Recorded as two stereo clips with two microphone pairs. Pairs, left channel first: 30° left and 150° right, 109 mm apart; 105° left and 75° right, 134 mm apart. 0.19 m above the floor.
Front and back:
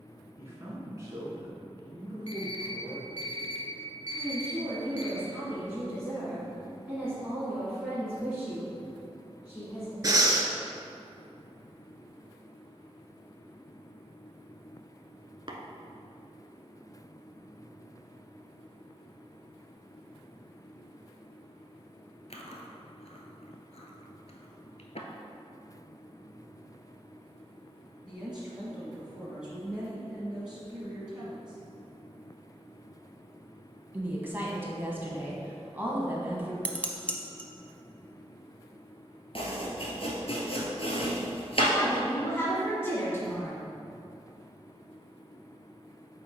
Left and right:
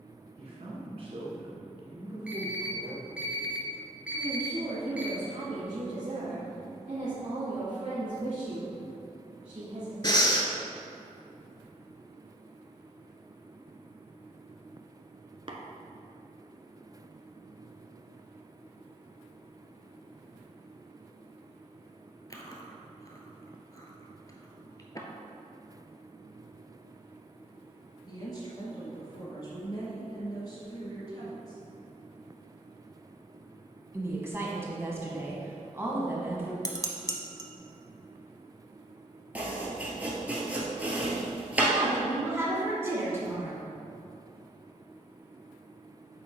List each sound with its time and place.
0.4 s a man speaking: 90° right, 2.5 m; by 3.2 s 130° right, 2.5 m
2.3 s an alarm clock: 5° left, 1.2 m
4.1 s a woman speaking: 70° right, 2 m
10.0 s breathing: 155° left, 0.8 m
15.5 s tapping: 115° right, 0.8 m
22.3 s chewing: 40° left, 0.9 m
28.0 s a woman speaking: 130° left, 1.3 m
33.9 s a woman speaking: 115° right, 1.4 m
36.6 s dishes clattering: 90° left, 0.7 m
39.4 s chopping: straight ahead, 1.5 m
41.7 s a woman speaking: 20° right, 1.5 m